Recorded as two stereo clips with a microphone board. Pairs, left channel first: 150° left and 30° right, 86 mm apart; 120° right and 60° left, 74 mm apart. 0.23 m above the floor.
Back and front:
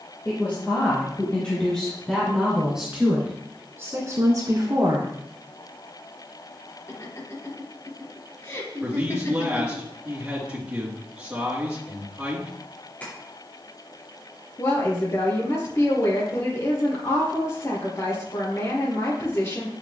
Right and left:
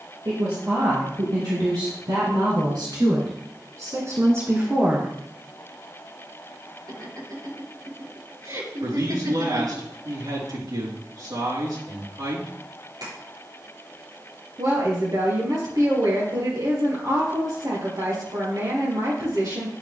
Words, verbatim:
It was I who introduced that novelist to it, six months before. For these last, he had to give size and height. Well, Isabel, you must be aware that it is an awful sacrifice for a man in my position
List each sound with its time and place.
0.2 s a woman speaking: 85° left, 3.5 m; by 5.1 s 5° right, 2.5 m
6.9 s laughter: 95° left, 3.5 m
8.8 s a man speaking: 45° left, 4 m
13.0 s tapping: 80° left, 5 m
14.6 s a woman speaking: 95° left, 4.5 m